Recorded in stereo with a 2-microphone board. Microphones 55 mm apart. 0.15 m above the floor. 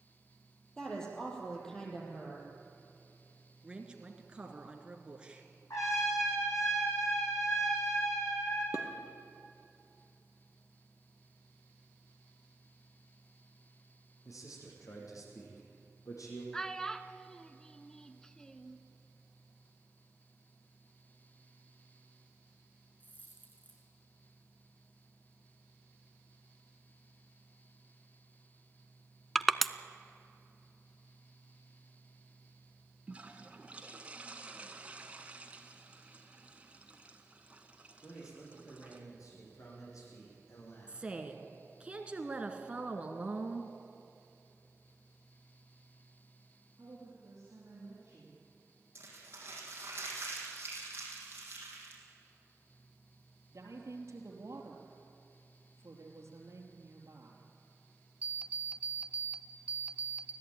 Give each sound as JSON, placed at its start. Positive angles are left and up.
{"t": 0.8, "sound": "a woman speaking", "side_deg": 10, "distance_m": 5.5}
{"t": 3.6, "sound": "a woman speaking", "side_deg": -20, "distance_m": 2.5}
{"t": 5.7, "sound": "a trumpet", "side_deg": 80, "distance_m": 6.5}
{"t": 8.7, "sound": "dishes clattering", "side_deg": 75, "distance_m": 2.5}
{"t": 14.2, "sound": "a man speaking", "side_deg": 80, "distance_m": 6.0}
{"t": 16.5, "sound": "a child speaking", "side_deg": 10, "distance_m": 1.0}
{"t": 23.0, "sound": "a dropped coin", "side_deg": 30, "distance_m": 5.5}
{"t": 29.4, "sound": "crushing", "side_deg": 5, "distance_m": 0.6}
{"t": 33.1, "sound": "a toilet flushing", "side_deg": -20, "distance_m": 1.7}
{"t": 38.0, "sound": "a man speaking", "side_deg": 70, "distance_m": 7.5}
{"t": 40.9, "sound": "a woman speaking", "side_deg": -20, "distance_m": 1.9}
{"t": 46.8, "sound": "a woman speaking", "side_deg": -50, "distance_m": 7.0}
{"t": 49.0, "sound": "crumpling", "side_deg": -45, "distance_m": 6.0}
{"t": 53.5, "sound": "a woman speaking", "side_deg": -60, "distance_m": 4.0}
{"t": 58.2, "sound": "an alarm clock", "side_deg": -15, "distance_m": 0.6}